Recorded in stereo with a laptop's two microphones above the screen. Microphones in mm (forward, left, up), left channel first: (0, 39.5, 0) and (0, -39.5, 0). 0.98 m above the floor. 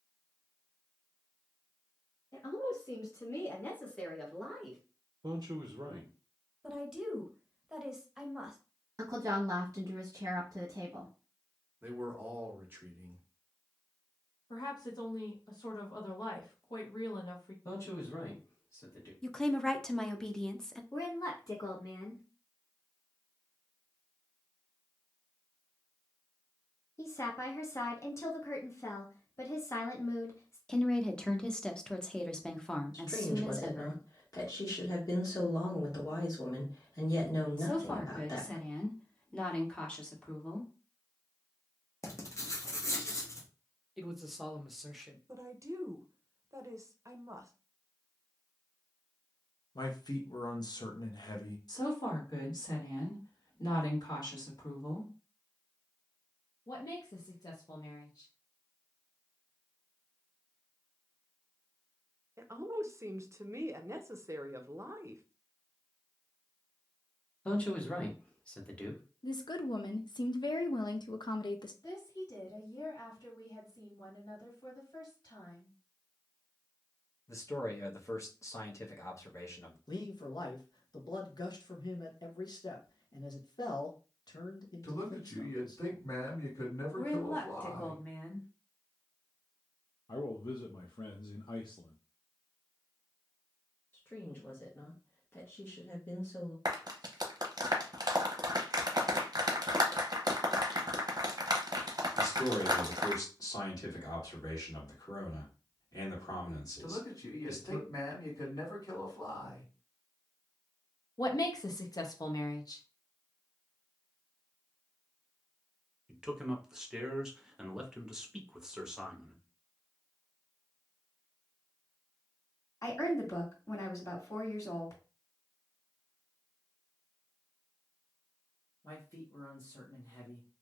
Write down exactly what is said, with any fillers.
It almost seems to me a necessary of life. Khonshu is right. But I do. That is, I must. Uncle John laughed and drew his chair up to the table. They were all retreating. Perhaps it's only a sort of other life, quite real enough for you. Khonshu is right, said the Duke. You claim a right to my obedience, and we're in luck, Dick, old man. He sat by her side until the curtain fell, but his silent mood... Kinraid had turned his steps towards Haytersbank Farm as Strange, soon as ever. That she should have been so long with the wise woman, and yet know nothing so far about good, that. Said Anne, nodding cautious approval. It was a solemn assertion. But I do. That is, I must. My feet were uncertain and heavy. So far good, said Anne, nodding cautious approval. What makes a successful marriage? It almost seems to me a necessary of life. Khonshu is right, said the Duke. This good woman seemed very willing to accommodate this. This he did a year after we had seen one another for the first time. The story of the first scientific observation of Leading for life, the blood gushed from him at every step, and as it fell, turned into... To look at you, you'd think, ma'am, you could never kill a fly. Reluctant, old man. I will visit my friends in Iceland. Strange, was it not, that she should have been so... The story of the first scientific observation of the corona and the prominences. To look at you, you'd think, ma'am, you could never kill a fly. What makes a successful marriage? He took him up the stairs and left him to speak with Sir Simon. I earned the book when I was about four years old. My feet were uncertain and heavy.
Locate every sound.
2.3 s a woman speaking: 55° left (ahead or behind), 1.2 m; by 4.8 s 5° right (ahead or behind), 1.5 m
5.2 s a man speaking: 55° right (ahead or behind), 0.5 m
6.6 s a woman speaking: 5° right (ahead or behind), 1.1 m
9.0 s a woman speaking: 45° right (ahead or behind), 0.8 m
11.8 s a man speaking: 25° right (ahead or behind), 0.8 m
14.5 s a woman speaking: 65° left (ahead or behind), 0.9 m
17.6 s a man speaking: 40° left (ahead or behind), 1.0 m
19.2 s a woman speaking: 10° left (ahead or behind), 0.6 m
20.9 s a woman speaking: 50° left (ahead or behind), 1.3 m
27.0 s a woman speaking: 40° left (ahead or behind), 0.7 m
30.7 s a woman speaking: 10° left (ahead or behind), 0.7 m
32.9 s a woman speaking: 50° left (ahead or behind), 1.4 m
37.6 s a woman speaking: 15° left (ahead or behind), 1.1 m
42.0 s writing: 40° left (ahead or behind), 0.6 m
44.0 s a man speaking: centre (ahead or behind), 0.9 m
45.3 s a woman speaking: 45° right (ahead or behind), 0.6 m
49.8 s a man speaking: 60° left (ahead or behind), 0.7 m
51.7 s a woman speaking: 60° left (ahead or behind), 1.7 m
56.7 s a woman speaking: 55° left (ahead or behind), 0.7 m
62.4 s a woman speaking: 40° right (ahead or behind), 0.5 m
67.5 s a man speaking: 15° left (ahead or behind), 1.0 m
69.2 s a woman speaking: 75° left (ahead or behind), 0.5 m
71.8 s a woman speaking: 65° left (ahead or behind), 1.8 m
77.3 s a man speaking: 40° left (ahead or behind), 0.8 m
79.9 s a man speaking: 65° left (ahead or behind), 0.8 m
84.8 s a man speaking: 50° left (ahead or behind), 2 m
87.0 s a woman speaking: 25° left (ahead or behind), 0.9 m
90.1 s a man speaking: 70° left (ahead or behind), 0.5 m
93.9 s a woman speaking: 30° left (ahead or behind), 0.8 m
96.7 s a clap: 60° right (ahead or behind), 0.7 m
102.2 s a man speaking: 60° left (ahead or behind), 2.0 m
106.8 s a man speaking: 55° left (ahead or behind), 2 m
111.2 s a woman speaking: 55° left (ahead or behind), 0.7 m
116.1 s a man speaking: 10° right (ahead or behind), 0.8 m
122.8 s a woman speaking: 45° left (ahead or behind), 2.0 m
128.8 s a man speaking: 45° left (ahead or behind), 1.2 m